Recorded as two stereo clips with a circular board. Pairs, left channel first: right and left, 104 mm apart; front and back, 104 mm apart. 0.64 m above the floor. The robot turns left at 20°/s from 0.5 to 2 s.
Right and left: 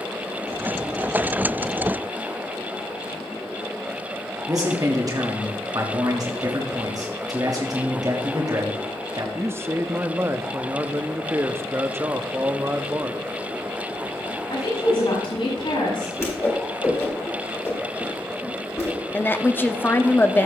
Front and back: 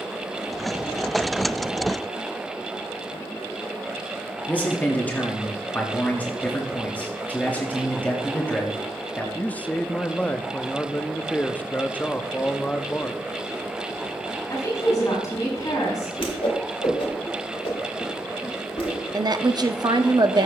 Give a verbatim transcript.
This has been determined by borings at different points to ascertain the depth of the drift that... You saved my life by not letting the bear scratch off all my bark. I think he's about to leave Paris. And that we should find him a bed?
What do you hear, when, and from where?
4.5 s a man speaking: 65° left, 1.4 m
9.3 s a man speaking: 60° left, 0.6 m
14.5 s a woman speaking: 60° right, 5 m
16.2 s a whoosh: 30° right, 2.5 m
19.1 s a woman speaking: 150° right, 0.7 m